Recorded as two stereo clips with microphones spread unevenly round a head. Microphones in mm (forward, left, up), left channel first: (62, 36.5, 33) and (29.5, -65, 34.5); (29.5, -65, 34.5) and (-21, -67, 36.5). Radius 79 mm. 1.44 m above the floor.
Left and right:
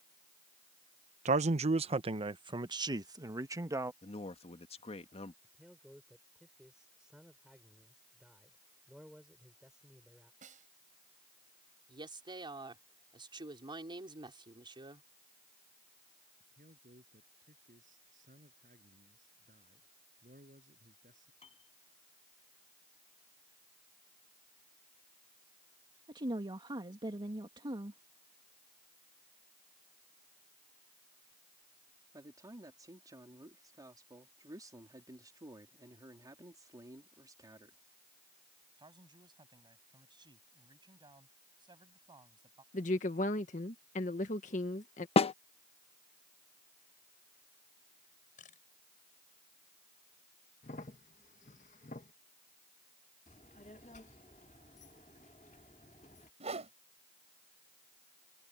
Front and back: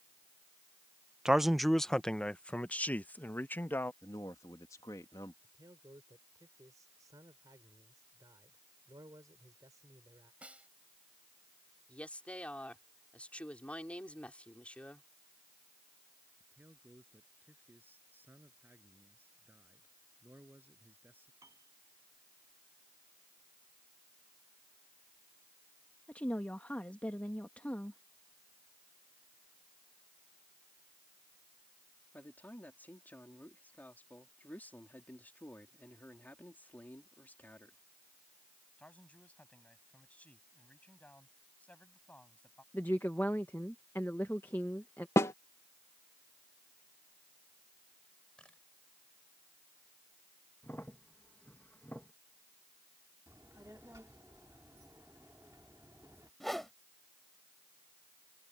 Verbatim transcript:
Tarzan drew his hunting knife from its sheath and reaching down the north with its great number. The tale goes that Tiphys, son of Hagnias, died, nor was it his destiny thereafter. Yes, they are, as true as my name's Matthew, monsieur. The tale goes that Tiphys, son of Hagnias, died, nor was it his destiny. But you know your heart is better than your tongue. By the time that Saint John wrote his Gospel, Jerusalem had been destroyed and her inhabitants slain or scattered. Tarzan drew his hunting knife from its sheath and reaching down, severed the thongs that bound the Duke of Wellington and the little kings and... I don't know.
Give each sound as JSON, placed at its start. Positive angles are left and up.
{"t": 1.2, "sound": "a man speaking", "azimuth_deg": -100}
{"t": 4.0, "sound": "a man speaking", "azimuth_deg": 45}
{"t": 5.4, "sound": "a man speaking", "azimuth_deg": 165}
{"t": 10.4, "sound": "a snare drum", "azimuth_deg": -115}
{"t": 11.9, "sound": "a woman speaking", "azimuth_deg": -65}
{"t": 16.4, "sound": "a man speaking", "azimuth_deg": -130}
{"t": 21.4, "sound": "a piano", "azimuth_deg": 125}
{"t": 26.1, "sound": "a woman speaking", "azimuth_deg": -60}
{"t": 32.1, "sound": "a man speaking", "azimuth_deg": -50}
{"t": 38.8, "sound": "a man speaking", "azimuth_deg": -60}
{"t": 42.7, "sound": "a woman speaking", "azimuth_deg": 75}
{"t": 45.2, "sound": "a snare drum", "azimuth_deg": 45}
{"t": 48.4, "sound": "a camera shutter", "azimuth_deg": 85}
{"t": 50.6, "sound": "a crack", "azimuth_deg": 80}
{"t": 53.3, "sound": "a child speaking", "azimuth_deg": 115}
{"t": 56.4, "sound": "a whoosh", "azimuth_deg": -85}